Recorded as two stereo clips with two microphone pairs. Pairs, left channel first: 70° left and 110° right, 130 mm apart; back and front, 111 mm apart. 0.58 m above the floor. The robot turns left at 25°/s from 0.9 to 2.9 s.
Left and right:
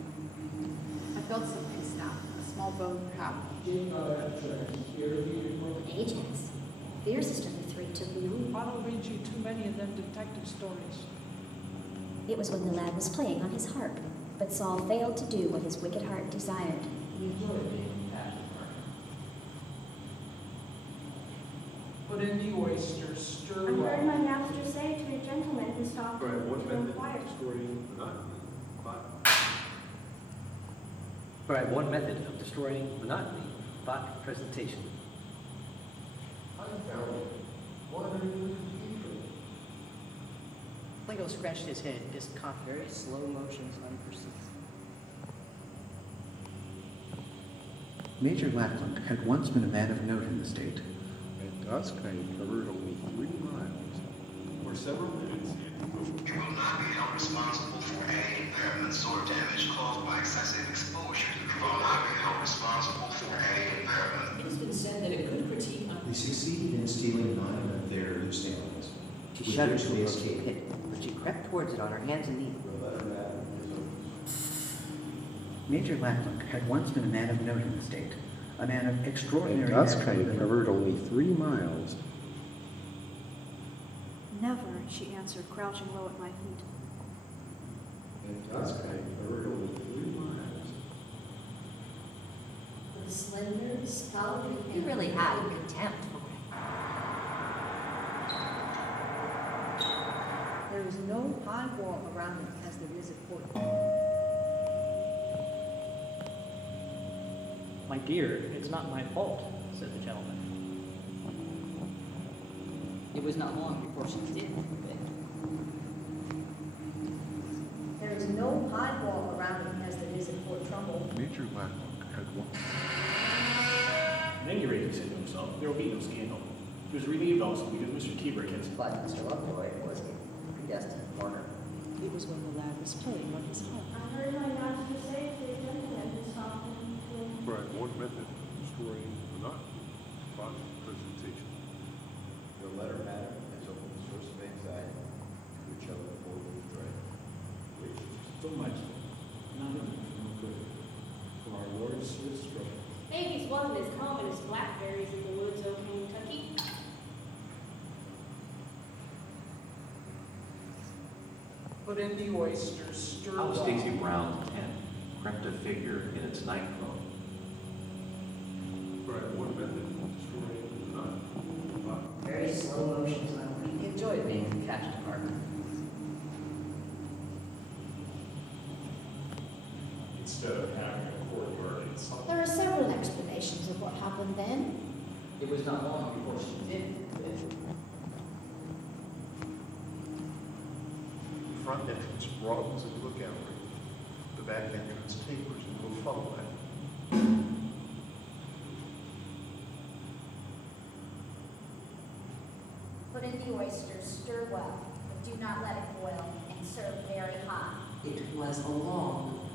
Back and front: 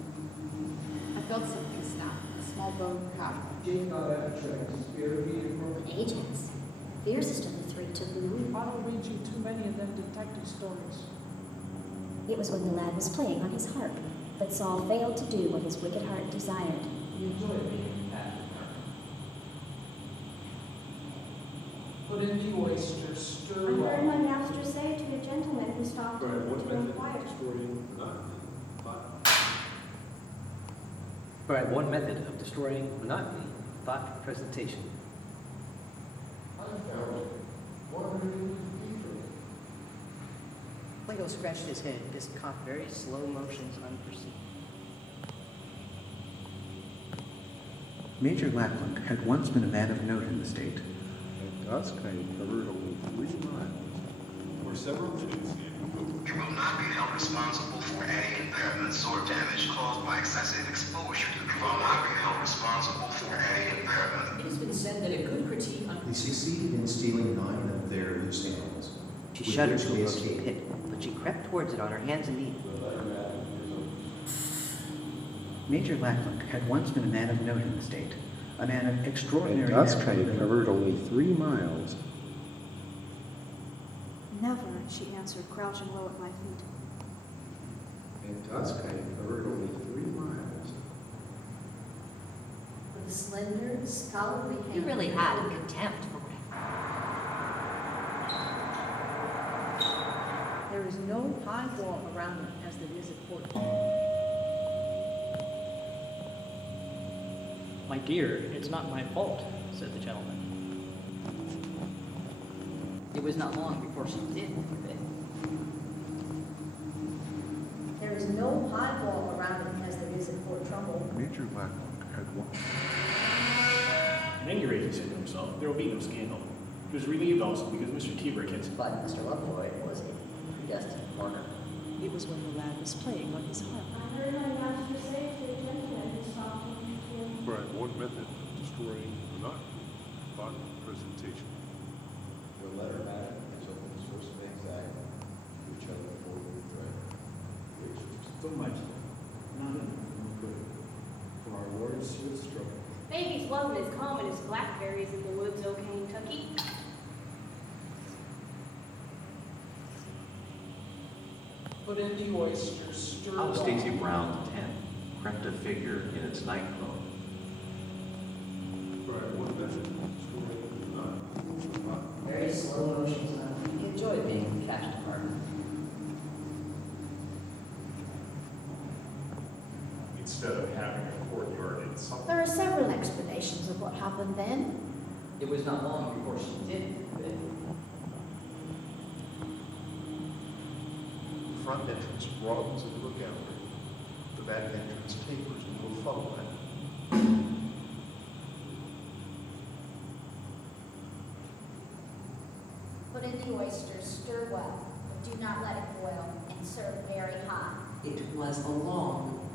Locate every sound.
1.1 s a woman speaking: 160° right, 1.4 m; by 3.4 s 160° left, 1.4 m
3.6 s a woman speaking: 85° left, 4 m
5.8 s a woman speaking: 150° right, 2 m
8.5 s a woman speaking: 10° right, 1.3 m
12.3 s a woman speaking: 15° right, 0.9 m
17.1 s a man speaking: 105° left, 4.5 m
22.1 s a woman speaking: 145° left, 4.5 m
23.7 s a woman speaking: 140° left, 3 m
26.2 s a man speaking: 170° left, 3.5 m
29.2 s a clap: 145° left, 3.5 m
31.5 s a man speaking: 125° left, 1.0 m
36.5 s a man speaking: 175° left, 5 m
41.1 s a man speaking: 140° left, 0.8 m
42.6 s a man speaking: 105° right, 0.8 m
48.2 s a man speaking: 125° right, 0.7 m
51.4 s a man speaking: 160° left, 0.6 m
54.6 s a man speaking: 20° left, 1.6 m
56.2 s a man speaking: 80° left, 3 m
61.5 s a man speaking: 115° left, 3.5 m
64.4 s a man speaking: 70° left, 4 m
66.0 s a man speaking: 50° left, 2.5 m
69.3 s a man speaking: 75° left, 0.7 m
72.6 s a man speaking: 115° left, 4 m
74.3 s a hiss: 65° left, 3 m
75.7 s a man speaking: 115° left, 0.9 m
79.4 s a man speaking: 25° left, 0.6 m
84.3 s a woman speaking: straight behind, 0.6 m
88.2 s a man speaking: 95° left, 4 m
92.9 s a woman speaking: 70° left, 4 m
94.7 s a woman speaking: 105° left, 1.2 m
96.5 s a doorbell: 120° left, 4.5 m
100.7 s a woman speaking: 105° right, 0.7 m
103.5 s a guitar: 145° left, 3 m
107.9 s a man speaking: 85° right, 0.7 m
113.1 s a man speaking: 75° left, 1.1 m
118.0 s a woman speaking: 130° left, 3 m
121.1 s a man speaking: 170° right, 0.6 m
122.5 s a squeak: 170° right, 3.5 m
124.4 s a man speaking: 85° right, 1.6 m
128.8 s a man speaking: 145° right, 1.9 m
132.0 s a woman speaking: 95° right, 0.7 m
133.9 s a woman speaking: 135° left, 3 m
137.5 s a man speaking: 80° left, 0.6 m
142.6 s a man speaking: straight behind, 2.5 m
148.4 s a man speaking: 140° right, 1.8 m
153.1 s a woman speaking: 75° left, 3.5 m
156.6 s a splash: 80° left, 1.5 m
161.9 s a woman speaking: straight behind, 2.5 m
163.4 s a man speaking: 105° right, 1.5 m
169.1 s a man speaking: 165° left, 4.5 m
172.2 s a man speaking: 175° left, 3.5 m
173.8 s a man speaking: 175° right, 2.5 m
180.2 s a man speaking: 65° left, 4 m
182.3 s a woman speaking: 70° left, 2 m
185.4 s a man speaking: 65° left, 2.0 m
191.5 s a man speaking: 135° left, 1.9 m
197.1 s a snare drum: 65° left, 3.5 m
203.1 s a woman speaking: 135° left, 2.5 m
208.0 s a woman speaking: 130° left, 5 m